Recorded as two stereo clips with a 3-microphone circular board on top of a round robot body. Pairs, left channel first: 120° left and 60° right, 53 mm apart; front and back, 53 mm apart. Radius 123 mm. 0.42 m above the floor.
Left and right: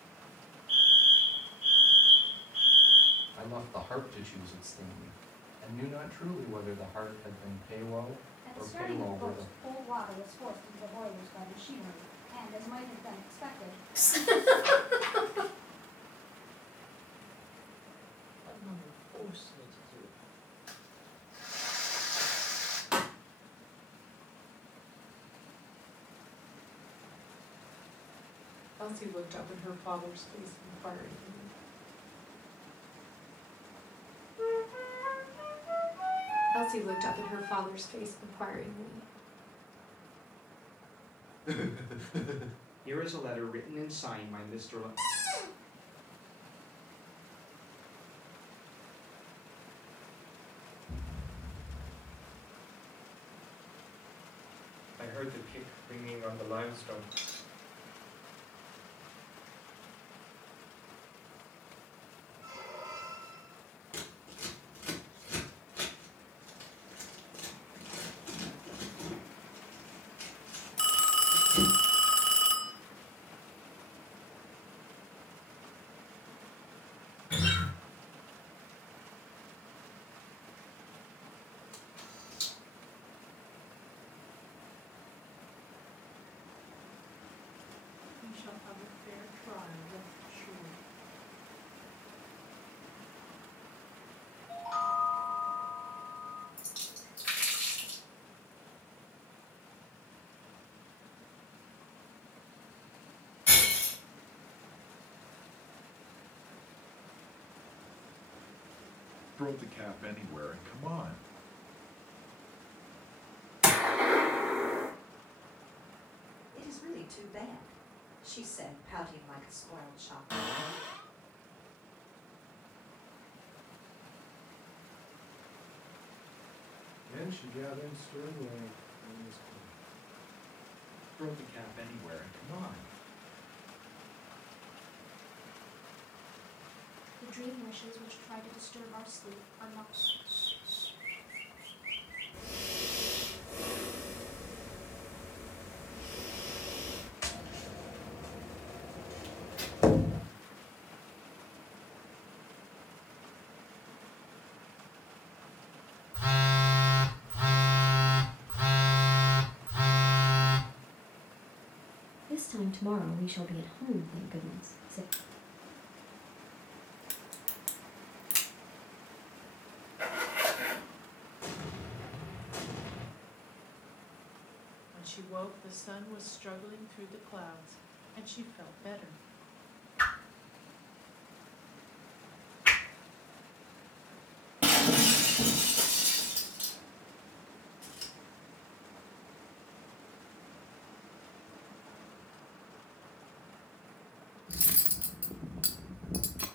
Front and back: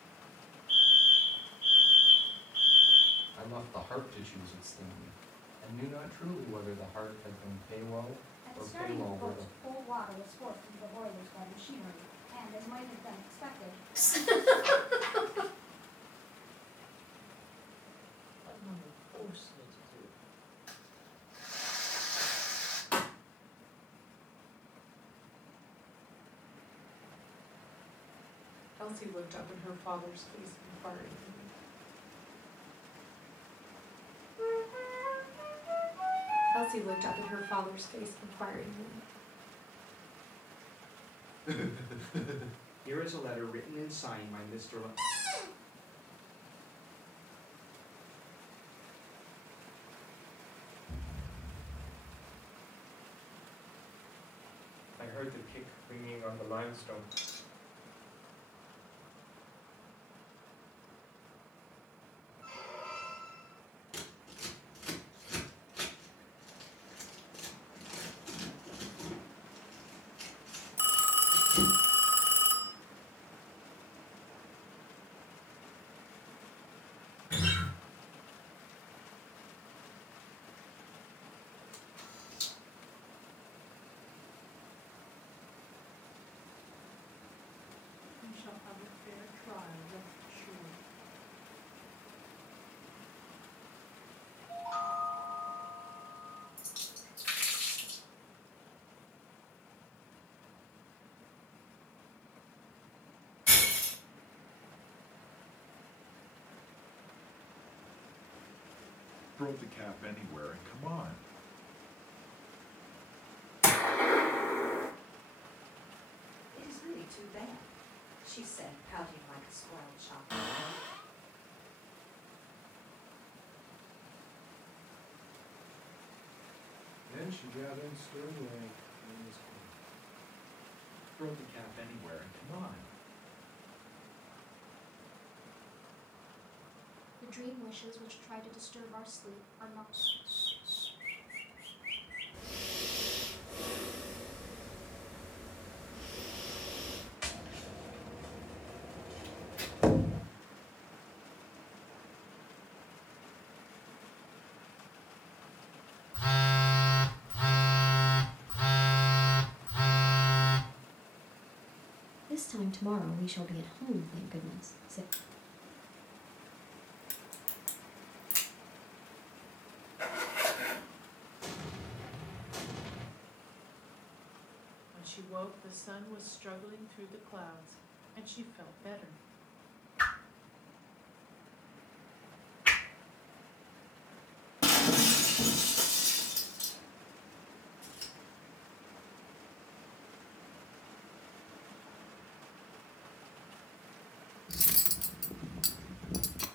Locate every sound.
0.7 s a fire alarm: 30° left, 2 m
3.4 s a man speaking: 55° left, 2.5 m
8.4 s a woman speaking: 40° left, 1.3 m
13.9 s a giggle: 70° left, 1.6 m
18.4 s a man speaking: 50° left, 2.5 m
20.7 s crumpling: 55° left, 1.4 m
22.9 s a pop: 5° right, 1.1 m
28.8 s a woman speaking: 55° left, 2 m
34.4 s a flute: 55° left, 1.1 m
36.5 s a woman speaking: 45° left, 1.6 m
41.5 s laughter: 60° left, 1.3 m
42.9 s a man speaking: 10° left, 1.7 m
45.0 s a cupboard door: 105° left, 0.8 m
50.9 s a thud: 50° left, 2.5 m
55.0 s a man speaking: 25° left, 1.6 m
57.1 s a dropped coin: 5° left, 0.7 m
62.4 s a squeak: 75° right, 0.6 m
63.9 s scissors: 80° left, 1.8 m
70.8 s a phone ringing: 165° right, 0.6 m
77.3 s a guitar: 55° left, 2.5 m
81.7 s a camera shutter: 55° left, 3 m
88.2 s a woman speaking: 35° left, 2.5 m
94.5 s a chime: 25° left, 1.5 m
96.6 s a splash: 55° left, 2 m
103.5 s breaking glass: 60° left, 2.5 m
109.4 s a man speaking: 25° right, 0.8 m
113.6 s a gunshot: 20° left, 2.0 m
116.5 s a woman speaking: 35° left, 1.9 m
120.3 s a cupboard door: 70° left, 1.7 m
127.1 s a man speaking: 65° left, 2.5 m
131.2 s a man speaking: 20° left, 1.6 m
137.2 s a woman speaking: 90° left, 1.6 m
139.9 s a bird: 35° right, 0.7 m
142.3 s breathing: 75° left, 1.0 m
147.2 s tapping: 95° left, 0.8 m
149.2 s tearing paper: 55° left, 3 m
156.1 s a phone buzzing: 40° right, 1.0 m
162.3 s a woman speaking: 80° right, 1.0 m
165.1 s a crack: 20° left, 1.0 m
170.0 s a zipper: 5° right, 1.3 m
171.4 s an explosion: 85° left, 0.8 m
174.9 s a woman speaking: 155° left, 0.9 m
180.0 s a whoosh: 60° left, 1.0 m
184.6 s breaking glass: 5° left, 1.2 m
187.8 s scissors: 40° left, 3 m
194.5 s cutlery clinking: 85° right, 0.6 m